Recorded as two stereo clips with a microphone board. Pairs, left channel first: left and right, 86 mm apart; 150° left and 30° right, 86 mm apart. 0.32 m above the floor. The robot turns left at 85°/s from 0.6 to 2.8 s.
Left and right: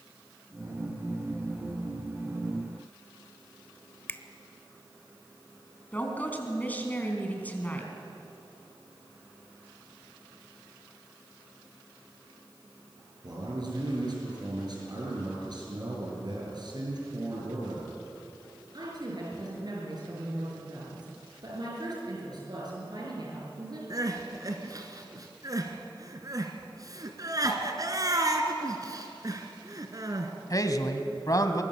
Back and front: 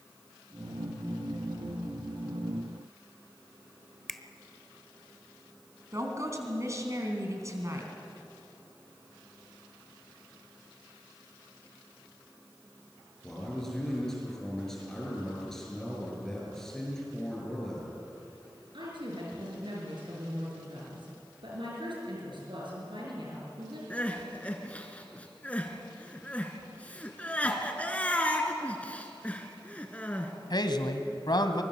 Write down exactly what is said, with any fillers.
Don't go to the missionary meeting tonight. While I was doing this performance, I remembered the smell of that singed corn earlier. I too had pleasant memories from the North Mountains, but my first interest was in finding out who lived there. Occasionally, Brown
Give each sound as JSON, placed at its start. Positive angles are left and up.
{"t": 4.1, "sound": "a finger snap", "azimuth_deg": 65, "distance_m": 0.9}
{"t": 5.9, "sound": "a woman speaking", "azimuth_deg": 20, "distance_m": 3.5}
{"t": 13.2, "sound": "a man speaking", "azimuth_deg": -125, "distance_m": 7.0}
{"t": 18.7, "sound": "a woman speaking", "azimuth_deg": -55, "distance_m": 6.0}
{"t": 23.9, "sound": "crying", "azimuth_deg": -135, "distance_m": 2.0}
{"t": 30.5, "sound": "a man speaking", "azimuth_deg": 130, "distance_m": 1.7}